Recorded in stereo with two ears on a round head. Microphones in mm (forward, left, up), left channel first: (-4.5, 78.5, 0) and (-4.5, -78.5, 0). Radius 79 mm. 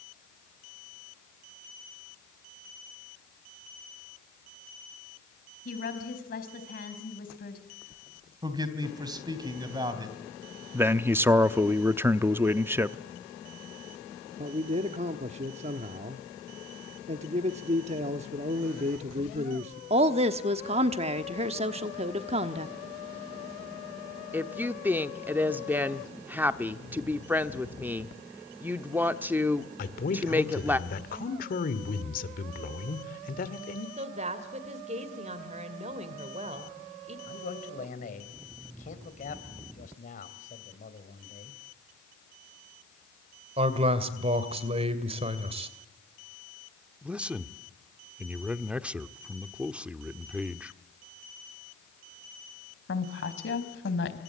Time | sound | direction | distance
5.7 | a woman speaking | 55° left (ahead or behind) | 4 m
8.4 | a man speaking | 25° right (ahead or behind) | 3.5 m
10.7 | a man speaking | 15° right (ahead or behind) | 0.6 m
14.4 | a man speaking | 40° right (ahead or behind) | 1.2 m
19.9 | a woman speaking | 35° right (ahead or behind) | 1.1 m
24.3 | a woman speaking | 10° right (ahead or behind) | 1.0 m
29.8 | a man speaking | 50° left (ahead or behind) | 2 m
34.0 | a woman speaking | 40° right (ahead or behind) | 2.5 m
37.3 | a man speaking | 50° left (ahead or behind) | 3.5 m
43.6 | a man speaking | 35° right (ahead or behind) | 2.5 m
47.0 | a man speaking | 5° right (ahead or behind) | 1.0 m
52.9 | a woman speaking | 75° left (ahead or behind) | 3.5 m